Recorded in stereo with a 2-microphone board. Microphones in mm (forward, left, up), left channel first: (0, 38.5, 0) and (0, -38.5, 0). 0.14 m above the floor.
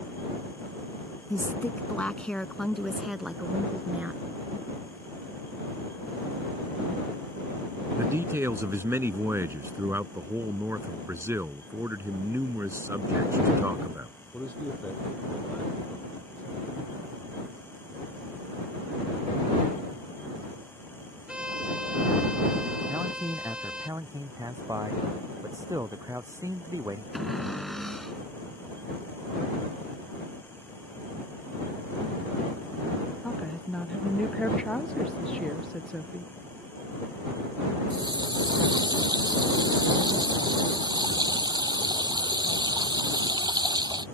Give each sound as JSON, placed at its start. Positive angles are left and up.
{"t": 1.3, "sound": "a woman speaking", "side_deg": 35}
{"t": 8.0, "sound": "a man speaking", "side_deg": -35}
{"t": 14.3, "sound": "a man speaking", "side_deg": 20}
{"t": 21.3, "sound": "a violin", "side_deg": -15}
{"t": 22.9, "sound": "a man speaking", "side_deg": -45}
{"t": 27.1, "sound": "a cupboard door", "side_deg": 5}
{"t": 33.2, "sound": "a woman speaking", "side_deg": 15}
{"t": 37.9, "sound": "a running tap", "side_deg": -70}